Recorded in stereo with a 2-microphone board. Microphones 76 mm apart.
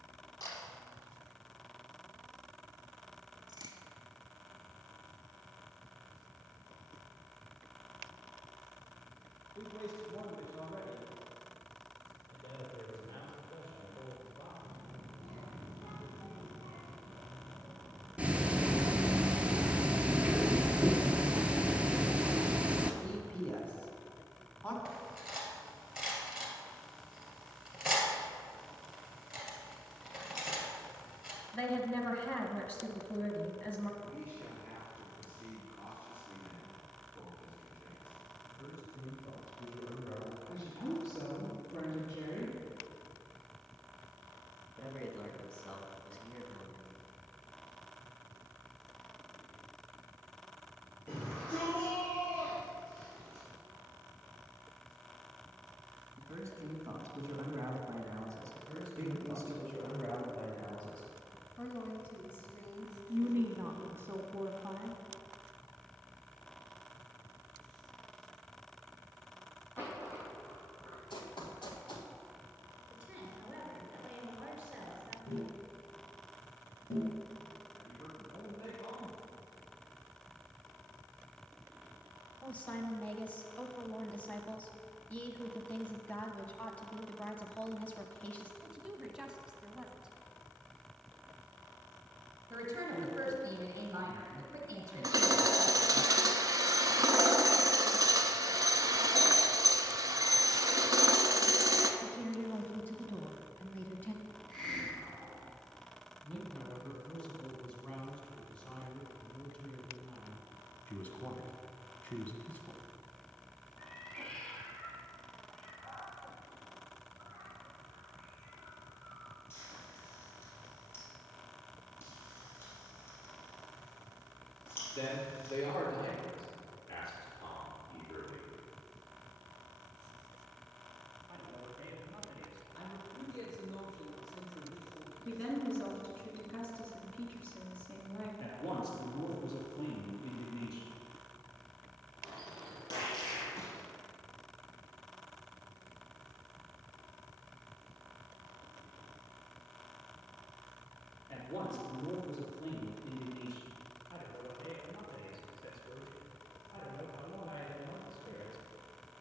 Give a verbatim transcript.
We've wasted one bit already. And uh, there is an answer question at all at the bottom. E P S. What? They had never had much superfluity as much. We shall have to proceed cautiously then, Mister Chase. First any thoughts for your unraveled I should hope so, friend of Jerry. Gregory Lark himself was here now and First any thoughts which are unraveled by analysis. First any thoughts which are unraveled by analysis. We're going to these strange. You need not look so horrified. The tank, however, contained large cells that we. O Simon Magus, O forlorn disciples, ye who the things of God which ought to be the brides of holiness rapacious. And to do her justice, there wasn't. The return of the first theme in A minor and the quick answer in She carried her rifle to the door and laid her tent. When, however, Percival was roused to a desire for military renown, she was quiet. She was peaceful. Then they are diamonds? Asked Tom eagerly. I don't know a day of nothing is. I repudiate the notion of central difficulties. We then resolved to treat Augustus and Peterson the same way. At once the North was aflame with indignation. At once the North was aflame with indignation. I don't know a day of nothing is, said Spurgeon. I don't know how long I have been among the spirits.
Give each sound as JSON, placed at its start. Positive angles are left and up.
{"t": 0.4, "sound": "a camera shutter", "side_deg": 65, "distance_m": 3.5}
{"t": 3.5, "sound": "a crack", "side_deg": -70, "distance_m": 0.8}
{"t": 9.6, "sound": "a man speaking", "side_deg": 40, "distance_m": 2.5}
{"t": 12.3, "sound": "a man speaking", "side_deg": 60, "distance_m": 4.0}
{"t": 14.6, "sound": "a child speaking", "side_deg": 65, "distance_m": 4.0}
{"t": 18.2, "sound": "ticking", "side_deg": -15, "distance_m": 0.8}
{"t": 23.0, "sound": "a man speaking", "side_deg": 25, "distance_m": 2.0}
{"t": 24.9, "sound": "cutlery clinking", "side_deg": -5, "distance_m": 2.0}
{"t": 31.5, "sound": "a woman speaking", "side_deg": 20, "distance_m": 1.4}
{"t": 34.0, "sound": "a man speaking", "side_deg": 25, "distance_m": 4.0}
{"t": 38.4, "sound": "a man speaking", "side_deg": 45, "distance_m": 3.0}
{"t": 40.5, "sound": "a woman speaking", "side_deg": 40, "distance_m": 1.8}
{"t": 44.8, "sound": "a man speaking", "side_deg": 15, "distance_m": 1.4}
{"t": 51.1, "sound": "a shout", "side_deg": 20, "distance_m": 4.0}
{"t": 56.2, "sound": "a man speaking", "side_deg": -40, "distance_m": 1.5}
{"t": 58.5, "sound": "a man speaking", "side_deg": 15, "distance_m": 3.5}
{"t": 61.6, "sound": "a woman speaking", "side_deg": 25, "distance_m": 1.4}
{"t": 63.1, "sound": "a woman speaking", "side_deg": -30, "distance_m": 1.2}
{"t": 69.8, "sound": "a dropped coin", "side_deg": 30, "distance_m": 2.5}
{"t": 71.1, "sound": "running footsteps", "side_deg": 85, "distance_m": 2.5}
{"t": 72.9, "sound": "a woman speaking", "side_deg": 0, "distance_m": 2.0}
{"t": 75.3, "sound": "tapping", "side_deg": 40, "distance_m": 3.0}
{"t": 77.8, "sound": "a man speaking", "side_deg": 45, "distance_m": 1.7}
{"t": 82.4, "sound": "a woman speaking", "side_deg": 20, "distance_m": 1.0}
{"t": 88.6, "sound": "a woman speaking", "side_deg": -10, "distance_m": 1.0}
{"t": 92.5, "sound": "a woman speaking", "side_deg": -40, "distance_m": 1.7}
{"t": 95.0, "sound": "hammering", "side_deg": -55, "distance_m": 0.7}
{"t": 102.0, "sound": "a woman speaking", "side_deg": 25, "distance_m": 1.0}
{"t": 104.2, "sound": "a hiss", "side_deg": 15, "distance_m": 1.7}
{"t": 106.2, "sound": "a man speaking", "side_deg": 15, "distance_m": 1.8}
{"t": 110.9, "sound": "a man speaking", "side_deg": 20, "distance_m": 1.2}
{"t": 113.8, "sound": "a cat meowing", "side_deg": 15, "distance_m": 1.5}
{"t": 119.5, "sound": "frying", "side_deg": 35, "distance_m": 3.5}
{"t": 125.0, "sound": "a man speaking", "side_deg": 65, "distance_m": 4.0}
{"t": 131.3, "sound": "a man speaking", "side_deg": -30, "distance_m": 1.1}
{"t": 132.8, "sound": "a man speaking", "side_deg": 50, "distance_m": 2.5}
{"t": 135.2, "sound": "a woman speaking", "side_deg": 20, "distance_m": 2.0}
{"t": 138.4, "sound": "a man speaking", "side_deg": 65, "distance_m": 2.5}
{"t": 142.2, "sound": "a bird", "side_deg": 65, "distance_m": 4.0}
{"t": 143.6, "sound": "a gunshot", "side_deg": 40, "distance_m": 0.9}
{"t": 151.3, "sound": "a man speaking", "side_deg": 55, "distance_m": 2.5}
{"t": 154.1, "sound": "a man speaking", "side_deg": 65, "distance_m": 3.5}